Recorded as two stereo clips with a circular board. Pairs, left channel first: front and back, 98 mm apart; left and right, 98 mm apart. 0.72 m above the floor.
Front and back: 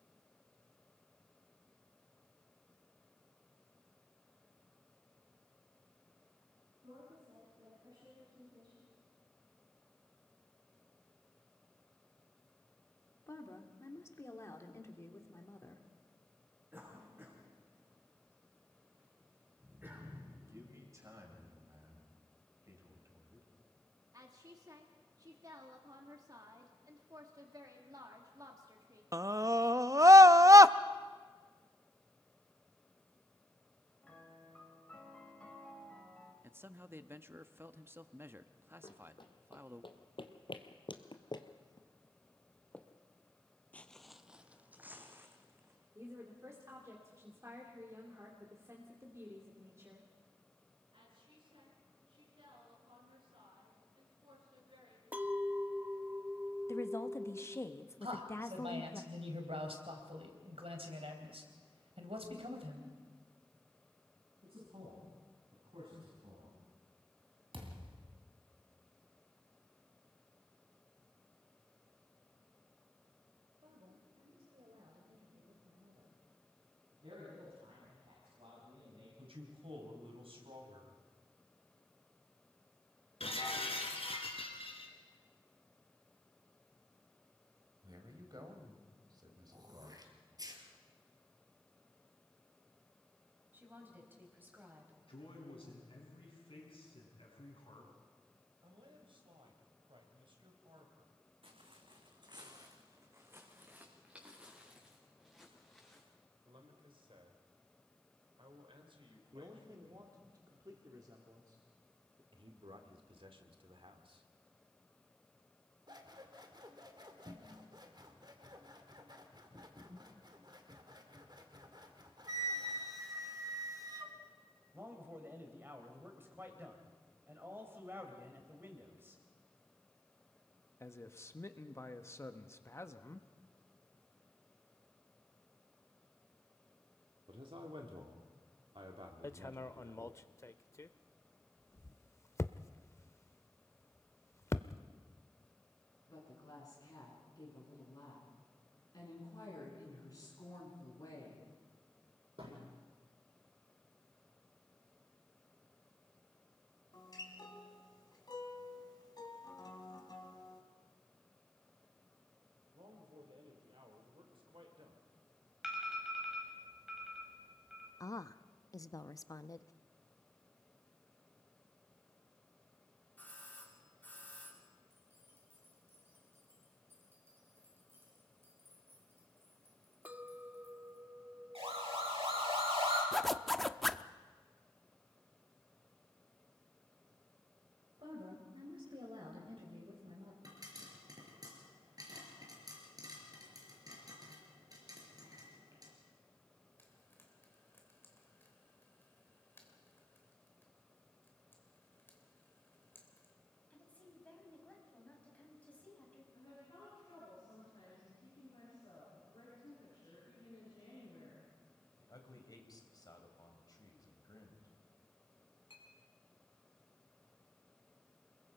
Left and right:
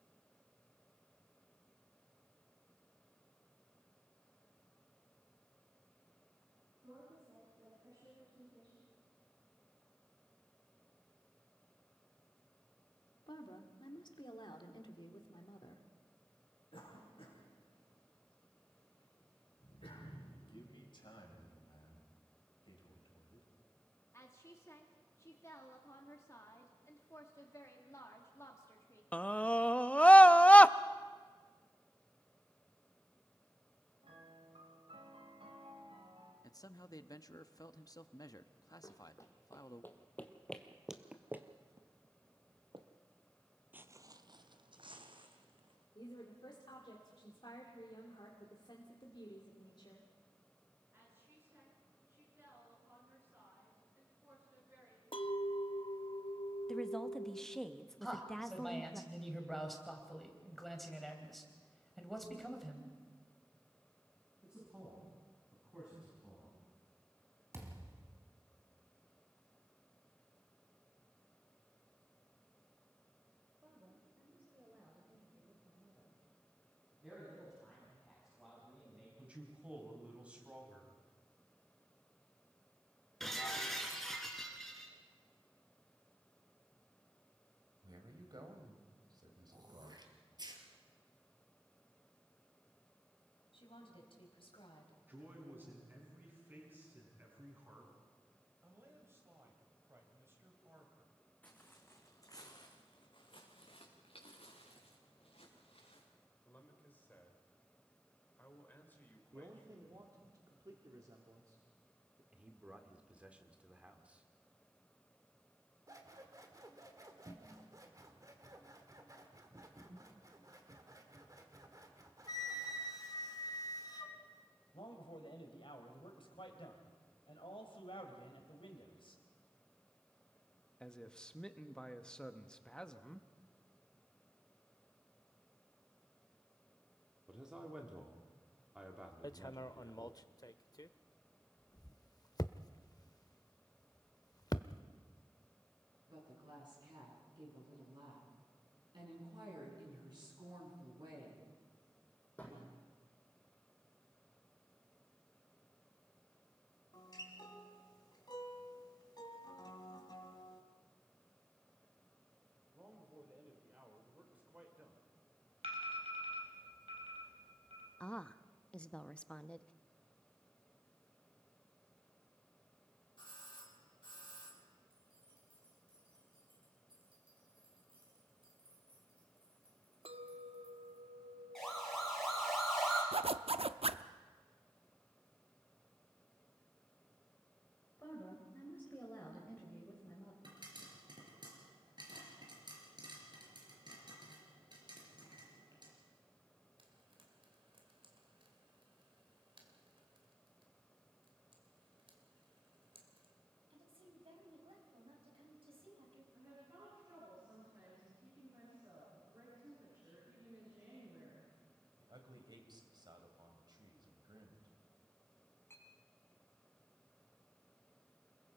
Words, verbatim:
Muhafazat yaklaşarak gidecek. Barbara, I must be allowed an interview with my mother. Give me time, little man, Ato retorted. As she sank, she fell upon her side and forced a very large lobster tree. Ah! And somehow the adventurer felt himself measured, classified, filed a... These were the first objects which inspired her young heart with a sense of the beauties of nature. As she sank, she fell upon her side and forced a very... The result of these shades was ah, a dazzling... said my aunt, knitting her brows thoughtfully and glancing at Agnes. And what's become of him? It's a poem. Of course it's a poem. Very little time had passed while you and me. Would you pull a little stronger? Where are you going? Said Missus Garth. She wanted it to be prescribed. Joy was in every face and every heart. A landslide, cried Mister Parker. Telemachus said, I will answer you. The only thing wanting to complete the resemblance. He brought his possessions to the house. Long before the end of the hour, the work was quite done, and all flew out again at the windows. As if smitten by a sudden spasm. But as I went on, I abandoned... Let's hammer on mulch, take two. But the glass cat gave a little laugh, and inquired in her scornful way. Long before the end of the hour, the work was quite done. Ah, Isabel responded. Barbara, I must be allowed an interview with my mother. Ugly apes sat upon the trees and grinned.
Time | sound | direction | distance
6.8 | a woman speaking | 140° right | 7.5 m
13.3 | a woman speaking | 60° left | 2 m
16.7 | a cough | 110° left | 4.5 m
20.5 | a man speaking | 125° left | 5 m
24.1 | a woman speaking | 140° left | 1.6 m
29.1 | a scream | 160° left | 0.5 m
34.0 | a piano | 75° right | 3 m
36.4 | a man speaking | 125° left | 0.8 m
38.8 | running footsteps | 35° left | 2 m
43.7 | footsteps | 50° right | 0.7 m
46.0 | a woman speaking | 125° left | 2.5 m
50.9 | a woman speaking | 155° right | 9 m
55.1 | a clink | 110° left | 0.9 m
56.7 | a woman speaking | 10° left | 0.9 m
58.0 | a man speaking | straight behind | 3.5 m
64.4 | a man speaking | 170° right | 6 m
67.5 | a thud | 150° right | 3 m
73.6 | a woman speaking | 160° right | 2.5 m
77.0 | a man speaking | 175° right | 6 m
79.2 | a man speaking | 165° right | 4 m
83.2 | breaking glass | 5° left | 2.5 m
87.8 | a man speaking | 135° right | 3 m
89.5 | throat clearing | 130° right | 2 m
93.5 | a woman speaking | 110° left | 4.5 m
95.1 | a man speaking | 20° right | 6 m
98.6 | a man speaking | 155° right | 3.5 m
101.4 | footsteps | 165° left | 3 m
106.5 | a man speaking | 160° left | 3.5 m
109.3 | a man speaking | 135° right | 1.7 m
112.3 | a man speaking | 165° right | 2.0 m
115.9 | scissors | 140° right | 1.9 m
122.3 | a flute | 135° left | 1.9 m
124.7 | a man speaking | 115° left | 3 m
130.8 | a man speaking | 20° left | 0.9 m
137.3 | a man speaking | 170° right | 1.8 m
139.2 | hammering | 55° left | 0.5 m
146.1 | a woman speaking | 50° right | 6.5 m
152.4 | a thud | 165° left | 7.5 m
156.9 | a guitar | 45° left | 3 m
162.7 | a man speaking | 160° right | 3 m
165.6 | an alarm | 95° right | 4 m
168.0 | a woman speaking | 20° left | 0.5 m
173.2 | a doorbell | 70° left | 3 m
174.9 | keys jangling | 115° right | 5.5 m
180.1 | a clink | 105° right | 0.8 m
181.6 | a siren | 175° left | 6 m
183.1 | a zipper | 85° right | 0.5 m
188.0 | a woman speaking | 160° left | 3 m
190.4 | a pop | 130° right | 4.5 m
196.8 | frying | 65° right | 3 m
203.7 | a woman speaking | 75° right | 5 m
206.3 | a woman speaking | 35° right | 9 m
212.0 | a man speaking | 50° right | 3 m
215.7 | a clink | 30° left | 3 m